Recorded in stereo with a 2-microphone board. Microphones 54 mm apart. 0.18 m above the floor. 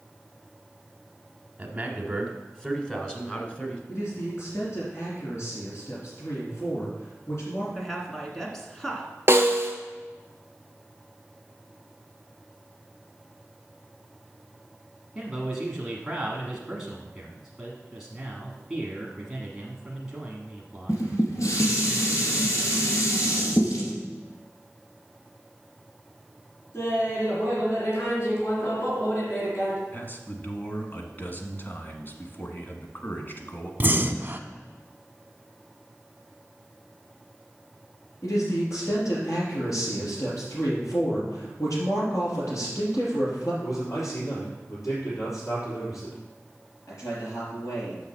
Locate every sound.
1.6 s a man speaking: 15° right (ahead or behind), 1.1 m; by 3.8 s 30° left (ahead or behind), 1.7 m
3.9 s a man speaking: 55° left (ahead or behind), 2.5 m
7.8 s a woman speaking: 10° left (ahead or behind), 1.9 m
9.3 s a snare drum: 45° right (ahead or behind), 1.1 m
15.2 s a man speaking: 10° right (ahead or behind), 1.3 m
20.9 s dishes clattering: 70° left (ahead or behind), 2 m
26.7 s laughter: 55° left (ahead or behind), 2.5 m
29.9 s a man speaking: 40° left (ahead or behind), 1.3 m
33.8 s breathing: 40° right (ahead or behind), 0.5 m
38.2 s a man speaking: 75° left (ahead or behind), 4 m
43.6 s a man speaking: 70° left (ahead or behind), 5 m
46.9 s a man speaking: 70° left (ahead or behind), 4.5 m